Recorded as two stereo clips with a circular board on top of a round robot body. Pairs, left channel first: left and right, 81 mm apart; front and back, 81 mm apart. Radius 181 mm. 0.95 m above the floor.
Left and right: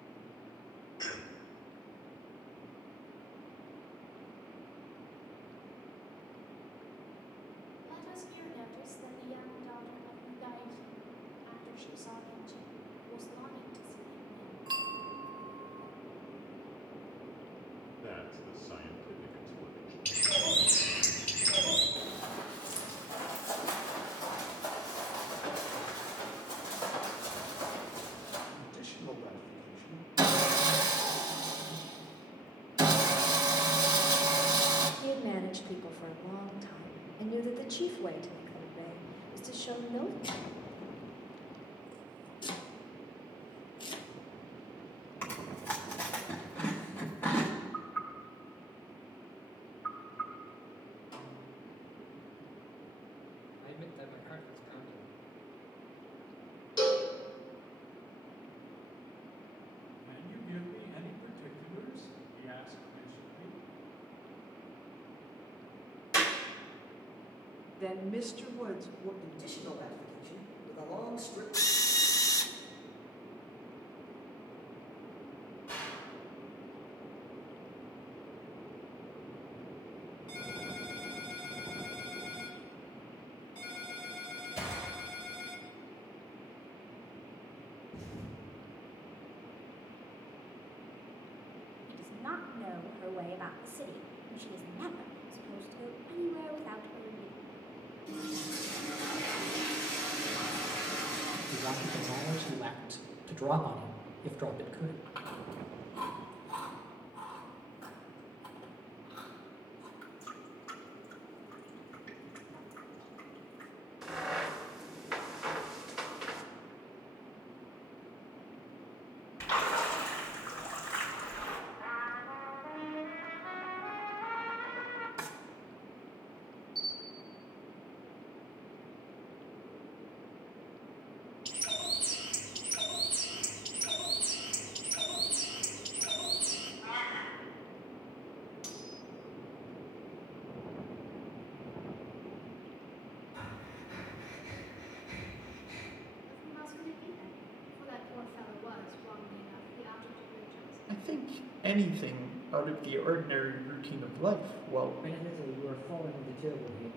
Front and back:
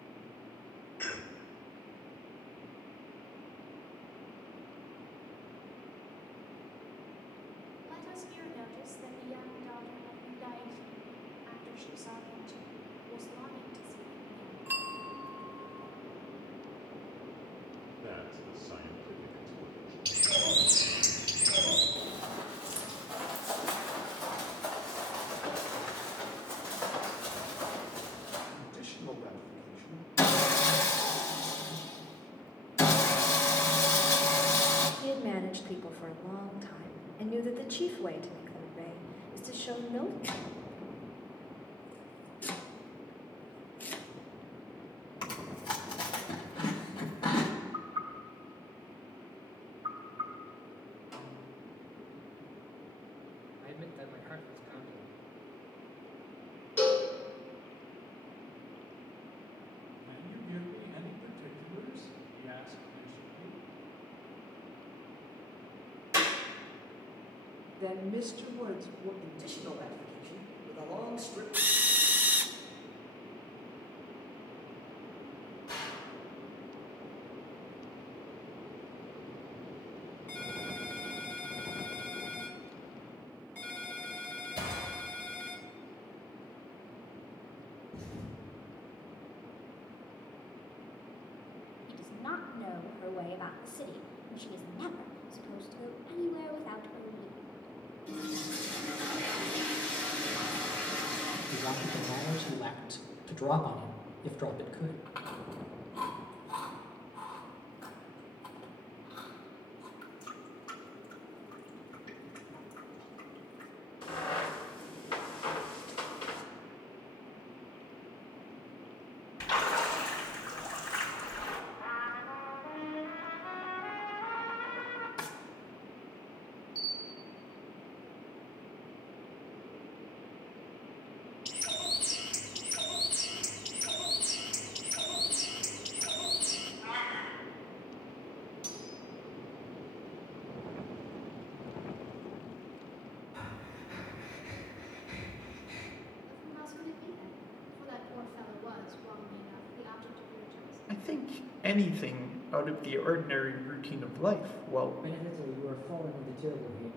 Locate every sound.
1.0 s a cough: 65° left, 1.3 m
7.8 s a woman speaking: 95° left, 2 m
14.7 s a bell: 120° right, 0.7 m
18.0 s a man speaking: 155° left, 1.0 m
20.1 s a bird: 155° left, 3.5 m
21.9 s running footsteps: 150° left, 1.4 m; by 28.4 s 75° left, 9.5 m
28.5 s a man speaking: 55° left, 2.5 m
30.2 s sawing: 50° right, 1.1 m
35.0 s a woman speaking: 65° left, 1.3 m
40.2 s chopping: 70° left, 0.6 m
45.2 s chewing: 25° left, 1.0 m
47.7 s knocking: 150° left, 4 m
51.1 s a snare drum: 95° left, 2.5 m
53.6 s a man speaking: 110° left, 1.2 m
56.8 s a cowbell: 65° left, 2.5 m
60.0 s a man speaking: 130° left, 3 m
66.1 s a clap: 130° left, 3.5 m
67.8 s a woman speaking: 175° left, 1.7 m
69.2 s a man speaking: 100° left, 3.5 m
71.5 s a drill: 120° left, 0.8 m
75.7 s a gunshot: 30° left, 2.5 m
80.3 s a ringtone: 70° left, 1.5 m
84.6 s a gunshot: 140° left, 4 m
87.9 s a thud: 80° left, 2.5 m
91.9 s a woman speaking: 25° right, 0.9 m
98.1 s a toilet flushing: 70° left, 2.0 m
101.5 s a man speaking: 25° right, 1.2 m
105.0 s chewing: 50° left, 0.9 m
110.0 s a running tap: 30° left, 1.6 m
114.0 s a crack: 5° right, 1.2 m
119.4 s a splash: 35° left, 2.5 m
121.8 s a trumpet: 20° left, 2.0 m
125.2 s a drawer: 35° right, 1.0 m
126.8 s a camera shutter: straight ahead, 1.6 m
131.4 s a bird: 75° right, 0.5 m
136.8 s a cat meowing: 90° left, 4.5 m
138.6 s cutlery clinking: 170° right, 0.8 m
143.3 s breathing: 95° left, 3.5 m
146.3 s a woman speaking: 150° left, 2 m
150.9 s a man speaking: 70° right, 0.6 m
155.0 s a man speaking: 150° left, 1.2 m